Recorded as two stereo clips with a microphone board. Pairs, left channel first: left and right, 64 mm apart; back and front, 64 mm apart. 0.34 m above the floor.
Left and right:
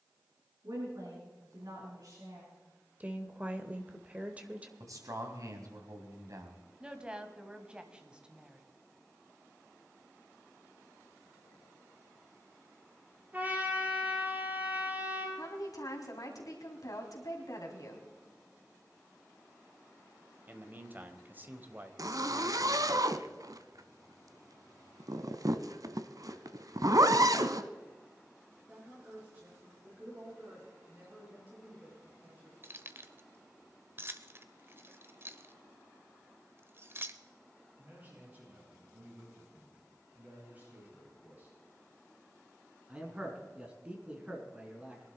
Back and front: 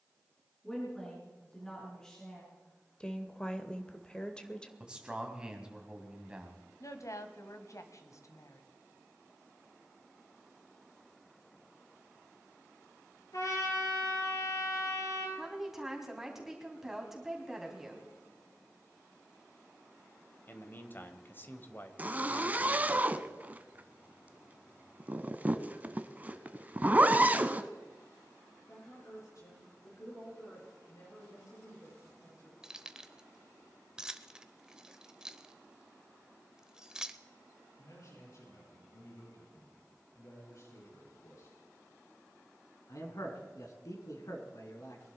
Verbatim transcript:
Gwynplaine did not understand. Dane quietly prepared to return. But strong hands were holding him down. No doubt there were objections to marriage. How many times am I to be compelled to beg that of you? In the meantime, Cassim's wife... I am hurt, yes, deeply hurt by your lack of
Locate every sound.
0.6 s a woman speaking: 100° right, 5.5 m
3.0 s a woman speaking: 125° right, 1.3 m
4.8 s a man speaking: 75° right, 2.5 m
6.8 s a woman speaking: 160° right, 1.7 m
13.3 s a trumpet: 150° right, 4 m
15.4 s a woman speaking: 85° left, 3 m
20.5 s a man speaking: 140° right, 1.5 m
22.0 s a zipper: 65° right, 0.8 m
28.7 s a woman speaking: 150° right, 8 m
32.6 s keys jangling: 75° right, 0.9 m
37.8 s a man speaking: 150° right, 7.5 m
42.9 s a man speaking: 160° right, 3 m